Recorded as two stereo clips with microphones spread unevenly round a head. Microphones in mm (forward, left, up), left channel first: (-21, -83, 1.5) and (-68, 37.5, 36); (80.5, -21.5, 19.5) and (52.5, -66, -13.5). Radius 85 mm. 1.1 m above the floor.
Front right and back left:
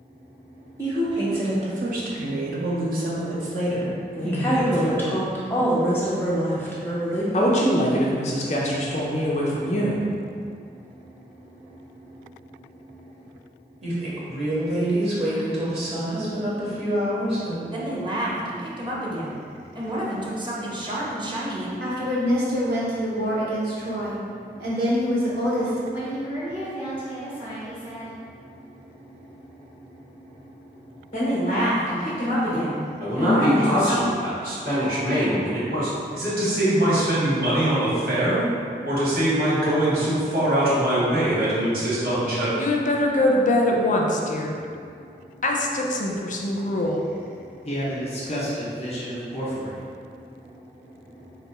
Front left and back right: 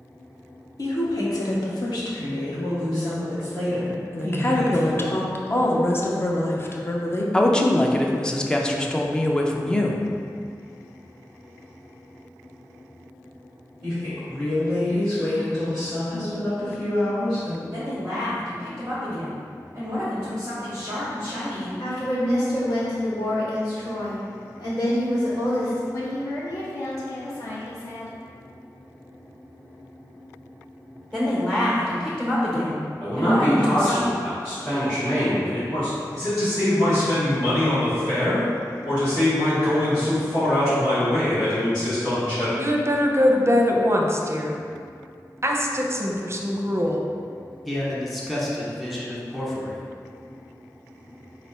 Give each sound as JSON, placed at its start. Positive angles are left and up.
{"t": 0.8, "sound": "a woman speaking", "azimuth_deg": 35, "distance_m": 1.1}
{"t": 4.1, "sound": "a woman speaking", "azimuth_deg": -10, "distance_m": 0.7}
{"t": 7.3, "sound": "a woman speaking", "azimuth_deg": -25, "distance_m": 0.6}
{"t": 13.8, "sound": "a woman speaking", "azimuth_deg": 155, "distance_m": 1.9}
{"t": 17.7, "sound": "a woman speaking", "azimuth_deg": 170, "distance_m": 1.0}
{"t": 21.8, "sound": "a woman speaking", "azimuth_deg": 95, "distance_m": 1.0}
{"t": 25.9, "sound": "a woman speaking", "azimuth_deg": 25, "distance_m": 0.7}
{"t": 31.1, "sound": "a woman speaking", "azimuth_deg": -30, "distance_m": 1.0}
{"t": 33.0, "sound": "a man speaking", "azimuth_deg": 130, "distance_m": 1.7}
{"t": 36.1, "sound": "a man speaking", "azimuth_deg": 115, "distance_m": 1.6}
{"t": 42.6, "sound": "a woman speaking", "azimuth_deg": -90, "distance_m": 0.5}
{"t": 47.6, "sound": "a man speaking", "azimuth_deg": -50, "distance_m": 1.1}